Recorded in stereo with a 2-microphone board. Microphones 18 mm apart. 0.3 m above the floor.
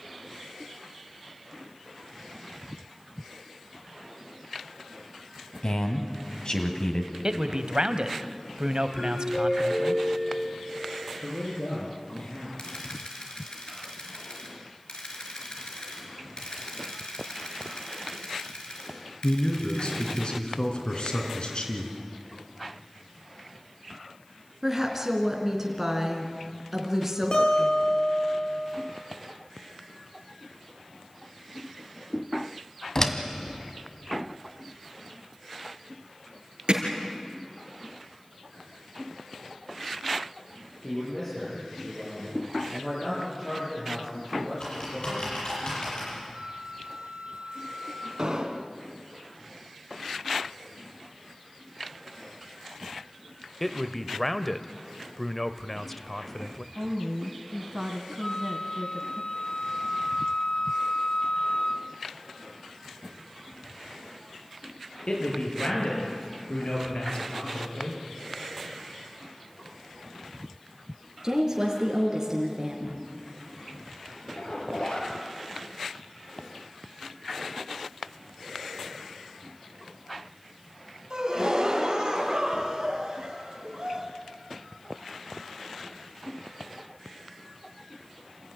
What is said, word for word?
Can, she repeated. It would be drowned, Bruno pronounced confidently. Where to go? He knew this because he felt her suck his cheek. Perhaps you'll want me to buy a blue sofa. He would miss her, and went up to charge the house when she left the store. It would be drowned, Bruno pronounced confidently. Only he thought of Cosette with a It would be drowned, Bruno pronounced confidently. James was the oldest in the family.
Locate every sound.
5.6 s a man speaking: 55° left (ahead or behind), 1.6 m
7.2 s a man speaking: 50° right (ahead or behind), 1.3 m
9.0 s a doorbell: 20° left (ahead or behind), 8.5 m
11.2 s a man speaking: 60° left (ahead or behind), 8.5 m
12.6 s a camera shutter: 55° left (ahead or behind), 4.5 m
19.2 s a man speaking: 65° left (ahead or behind), 3.5 m
24.6 s a woman speaking: 20° right (ahead or behind), 3.5 m
27.3 s a guitar: 65° left (ahead or behind), 8 m
33.0 s a door slam: 35° left (ahead or behind), 1.7 m
36.7 s hammering: 80° right, 4.5 m
40.8 s a man speaking: 15° left (ahead or behind), 8.5 m
44.6 s typing on a keyboard: 55° left (ahead or behind), 9 m
46.3 s a flute: 70° right (ahead or behind), 5 m
48.2 s an explosion: 45° right (ahead or behind), 1.9 m
53.6 s a man speaking: 10° left (ahead or behind), 0.9 m
56.8 s a woman speaking: 50° right (ahead or behind), 2 m
58.2 s a flute: 55° left (ahead or behind), 0.9 m
65.1 s a man speaking: 70° left (ahead or behind), 6.5 m
71.2 s a woman speaking: 35° right (ahead or behind), 5 m
74.3 s a zipper: 80° left, 3.5 m
81.1 s a gasp: 45° right (ahead or behind), 3 m